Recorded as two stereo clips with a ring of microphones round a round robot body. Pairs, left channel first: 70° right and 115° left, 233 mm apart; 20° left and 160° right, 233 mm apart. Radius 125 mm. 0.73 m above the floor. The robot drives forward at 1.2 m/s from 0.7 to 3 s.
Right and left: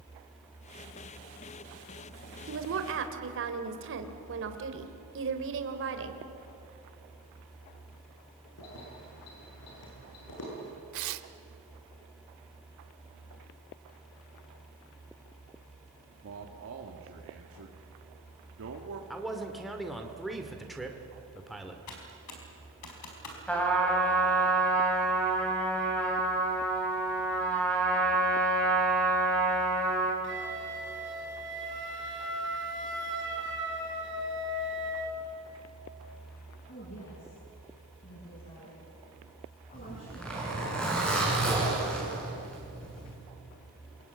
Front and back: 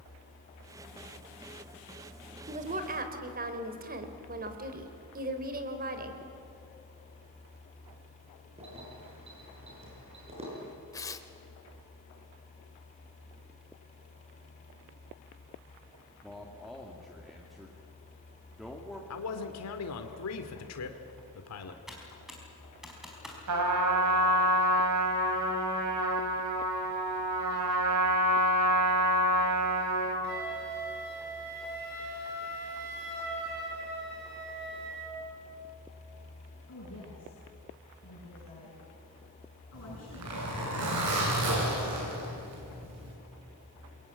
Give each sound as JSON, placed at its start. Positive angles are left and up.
{"t": 2.5, "sound": "a woman speaking", "azimuth_deg": 140, "distance_m": 2.0}
{"t": 8.6, "sound": "keys jangling", "azimuth_deg": -90, "distance_m": 8.5}
{"t": 10.9, "sound": "tearing paper", "azimuth_deg": 100, "distance_m": 1.0}
{"t": 16.2, "sound": "a man speaking", "azimuth_deg": 110, "distance_m": 2.0}
{"t": 19.1, "sound": "a man speaking", "azimuth_deg": 25, "distance_m": 2.0}
{"t": 21.9, "sound": "typing on a keyboard", "azimuth_deg": -70, "distance_m": 5.0}
{"t": 23.5, "sound": "a trumpet", "azimuth_deg": -150, "distance_m": 4.5}
{"t": 30.2, "sound": "a flute", "azimuth_deg": 155, "distance_m": 7.0}
{"t": 36.7, "sound": "a woman speaking", "azimuth_deg": -10, "distance_m": 7.0}
{"t": 39.7, "sound": "a zipper", "azimuth_deg": -155, "distance_m": 8.0}